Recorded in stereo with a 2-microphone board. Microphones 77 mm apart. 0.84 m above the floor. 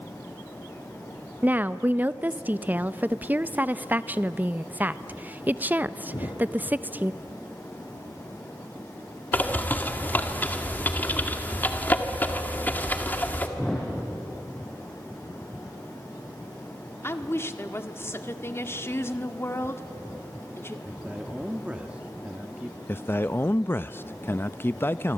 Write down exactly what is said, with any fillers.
Now, we note this detail for the pure satisfaction of being exact. It chanced that the sixteenth I wish there wasn't such a thing as shoes in the world. If thy own breast cannot keep, if thy own breast cannot keep thy counsel.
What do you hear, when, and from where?
1.4 s a woman speaking: 25° right (ahead or behind), 0.6 m
6.1 s a thud: 80° left, 3.5 m
9.3 s a bird: 20° left (ahead or behind), 1.8 m
13.6 s a thud: 5° left (ahead or behind), 7.5 m
17.0 s a woman speaking: 35° left (ahead or behind), 1.5 m
20.9 s a man speaking: 15° right (ahead or behind), 1.4 m
22.9 s a man speaking: 30° left (ahead or behind), 0.5 m